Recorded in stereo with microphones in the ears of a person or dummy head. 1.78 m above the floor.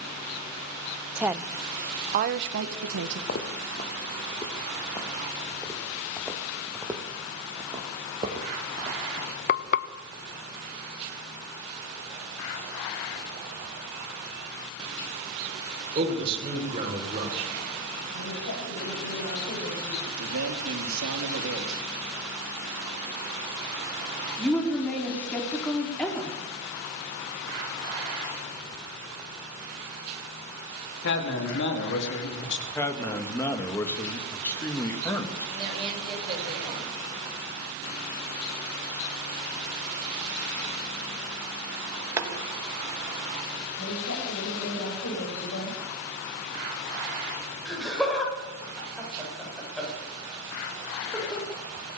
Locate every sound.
1.1 s a woman speaking: 5° right (ahead or behind), 0.9 m; by 3.2 s 60° right (ahead or behind), 1.5 m
3.3 s footsteps: 50° left (ahead or behind), 3 m; by 9.4 s 40° right (ahead or behind), 4 m
9.5 s frying: 55° left (ahead or behind), 1.3 m
15.9 s a man speaking: 35° right (ahead or behind), 7 m
18.1 s a woman speaking: 65° left (ahead or behind), 9 m
20.1 s a man speaking: 80° right, 4 m
24.4 s a woman speaking: 10° left (ahead or behind), 4.5 m
31.0 s a man speaking: 65° left (ahead or behind), 4.5 m
32.8 s a man speaking: 10° left (ahead or behind), 3 m
35.6 s a woman speaking: 30° right (ahead or behind), 9 m
42.2 s boiling: 15° right (ahead or behind), 3 m
43.8 s a woman speaking: 85° left, 8.5 m
47.6 s laughter: centre (ahead or behind), 9.5 m